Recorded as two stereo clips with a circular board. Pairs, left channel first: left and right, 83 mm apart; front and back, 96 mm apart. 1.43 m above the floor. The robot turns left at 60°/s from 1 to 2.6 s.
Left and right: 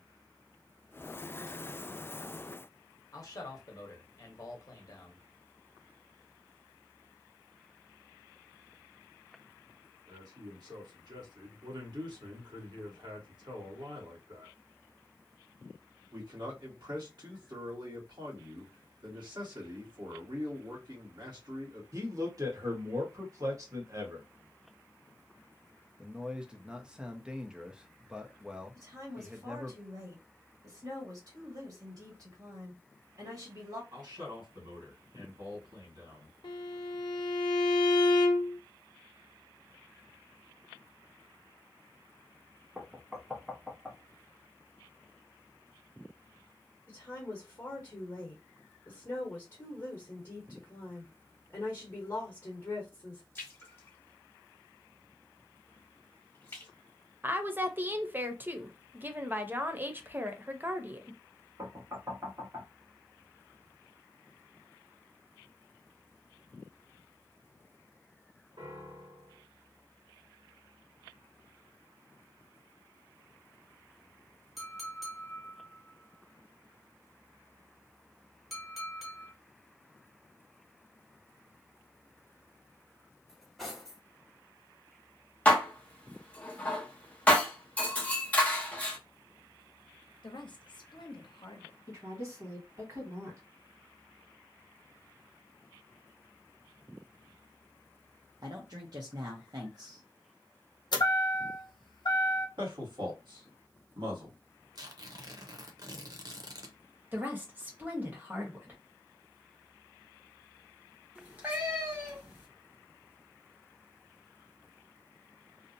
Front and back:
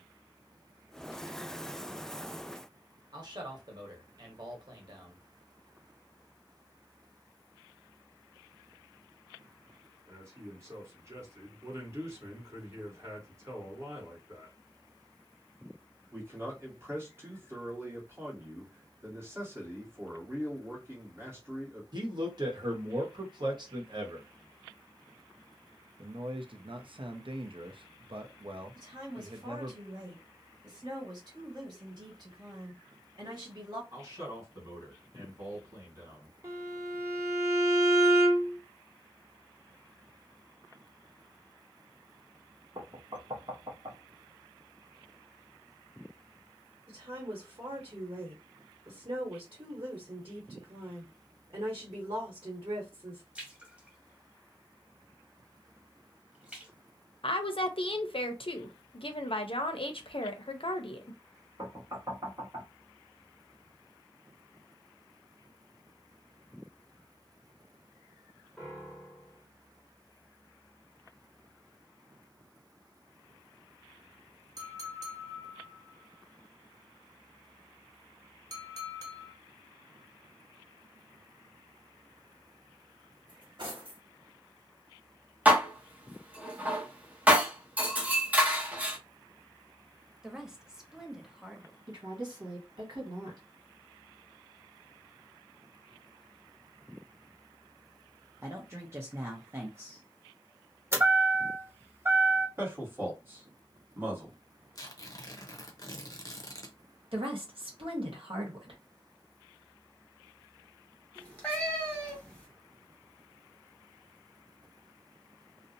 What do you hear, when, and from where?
3.1 s a man speaking: 135° left, 1.0 m
10.1 s a man speaking: 120° right, 1.3 m
16.1 s a man speaking: 115° right, 1.5 m
21.9 s a man speaking: 140° right, 1.1 m
26.0 s a man speaking: 170° right, 0.5 m
28.8 s a woman speaking: 135° right, 1.6 m
33.9 s a man speaking: 125° right, 1.6 m
36.4 s a violin: 115° left, 0.6 m
42.8 s knocking: 170° right, 0.6 m
46.9 s a woman speaking: 145° left, 0.9 m
53.4 s a splash: 120° left, 1.3 m
57.2 s a woman speaking: 25° right, 0.5 m
61.6 s knocking: 130° right, 1.1 m
68.6 s a piano: 95° right, 1.2 m
74.6 s a clink: straight behind, 0.9 m
83.3 s cutlery clinking: 175° left, 1.2 m
85.5 s dishes clattering: 135° left, 0.7 m
90.2 s a woman speaking: 95° left, 0.7 m
91.9 s a woman speaking: 135° right, 1.5 m
98.4 s a man speaking: 120° right, 0.5 m
100.9 s a chime: 115° left, 0.7 m
102.6 s a man speaking: 115° right, 1.5 m
104.8 s tearing paper: 50° right, 0.6 m
107.1 s a woman speaking: 155° right, 1.1 m
111.2 s a cat meowing: 60° right, 1.3 m